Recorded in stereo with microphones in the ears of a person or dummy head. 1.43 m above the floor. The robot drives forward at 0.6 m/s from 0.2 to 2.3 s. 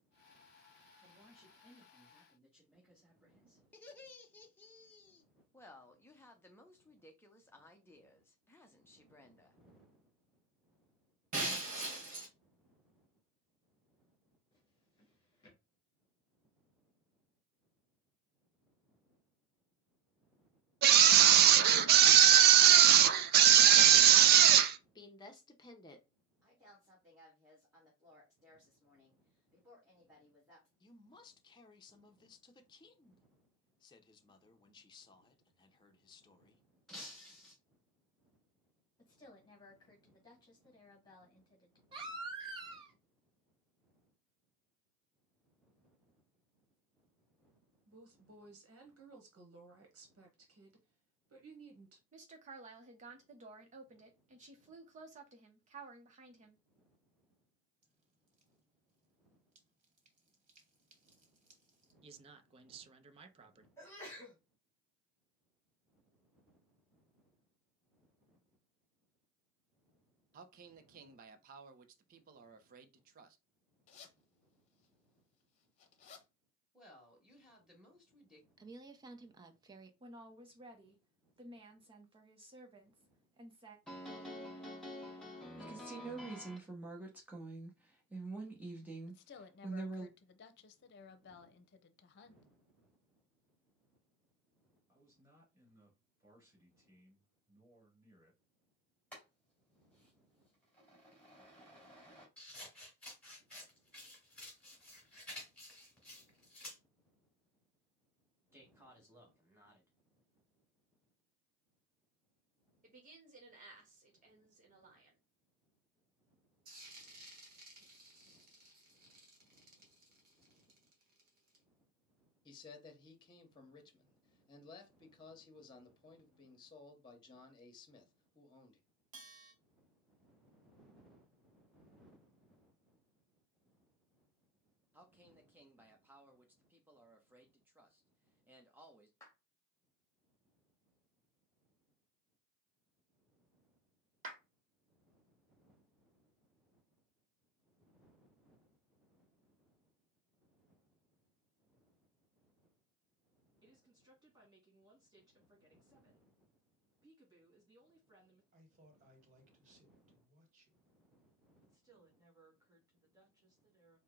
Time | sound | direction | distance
1.0 | a man speaking | 10° right (ahead or behind) | 0.9 m
3.7 | laughter | 10° left (ahead or behind) | 0.6 m
5.5 | a woman speaking | 10° left (ahead or behind) | 0.7 m
11.3 | breaking glass | 45° right (ahead or behind) | 1.2 m
14.5 | a drawer | 25° left (ahead or behind) | 2 m
20.8 | a scream | 55° right (ahead or behind) | 0.7 m
24.9 | a woman speaking | 25° left (ahead or behind) | 0.7 m
26.4 | a woman speaking | 10° right (ahead or behind) | 1.8 m
30.8 | a man speaking | 25° left (ahead or behind) | 0.7 m
36.9 | breaking glass | 5° left (ahead or behind) | 1.9 m
39.0 | a woman speaking | 25° left (ahead or behind) | 1.6 m
41.9 | a baby crying | 25° right (ahead or behind) | 0.8 m
47.9 | a woman speaking | 70° right (ahead or behind) | 1.1 m
52.1 | a woman speaking | 35° right (ahead or behind) | 0.8 m
57.8 | dripping | 45° right (ahead or behind) | 1.7 m
62.0 | a man speaking | 30° right (ahead or behind) | 0.7 m
63.8 | a sneeze | 15° left (ahead or behind) | 2.5 m
70.3 | a man speaking | 50° right (ahead or behind) | 0.7 m
73.9 | a zipper | 40° left (ahead or behind) | 0.9 m
76.7 | a woman speaking | 5° right (ahead or behind) | 1.2 m
78.6 | a woman speaking | 20° right (ahead or behind) | 0.7 m
80.0 | a woman speaking | 25° right (ahead or behind) | 0.9 m
83.9 | a piano | centre (ahead or behind) | 0.9 m
85.6 | a woman speaking | 5° right (ahead or behind) | 1.1 m
89.1 | a woman speaking | 65° left (ahead or behind) | 0.7 m
94.9 | a man speaking | 15° right (ahead or behind) | 2.5 m
99.1 | boiling | 10° left (ahead or behind) | 2.5 m
102.4 | scissors | 5° left (ahead or behind) | 3 m
108.5 | a man speaking | 10° right (ahead or behind) | 1.5 m
112.8 | a woman speaking | 40° right (ahead or behind) | 1.1 m
116.7 | frying | 50° right (ahead or behind) | 1.0 m
122.5 | a man speaking | 25° left (ahead or behind) | 1.0 m
129.1 | a bell | 45° right (ahead or behind) | 1.0 m
134.9 | a man speaking | 10° right (ahead or behind) | 0.7 m
139.2 | a clap | 15° left (ahead or behind) | 1.6 m
144.2 | a clap | 45° right (ahead or behind) | 1.3 m
153.6 | a woman speaking | 20° right (ahead or behind) | 2 m
158.5 | a man speaking | 45° right (ahead or behind) | 1.5 m
161.6 | a woman speaking | 20° right (ahead or behind) | 1.5 m